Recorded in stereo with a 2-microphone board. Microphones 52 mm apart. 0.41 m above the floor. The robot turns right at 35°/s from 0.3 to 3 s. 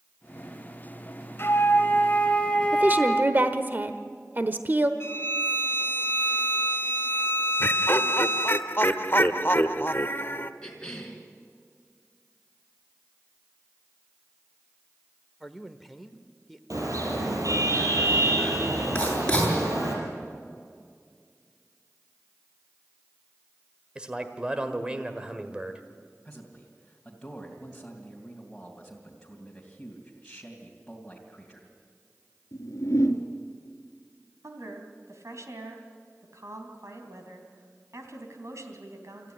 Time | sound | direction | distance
1.4 | a flute | 115° left | 1.9 m
2.7 | a woman speaking | 35° right (ahead or behind) | 1.0 m
5.0 | a violin | 50° left (ahead or behind) | 1.2 m
7.6 | laughter | 40° left (ahead or behind) | 0.9 m
10.6 | a cough | 15° left (ahead or behind) | 5 m
15.4 | a man speaking | centre (ahead or behind) | 1.0 m
16.7 | a car horn | 80° right | 5.5 m
18.9 | writing | 20° left (ahead or behind) | 8 m
23.9 | a man speaking | 20° right (ahead or behind) | 1.6 m
26.2 | a man speaking | 10° left (ahead or behind) | 2.5 m
32.5 | a whoosh | 75° left (ahead or behind) | 1.9 m
34.4 | a woman speaking | 70° right (ahead or behind) | 3 m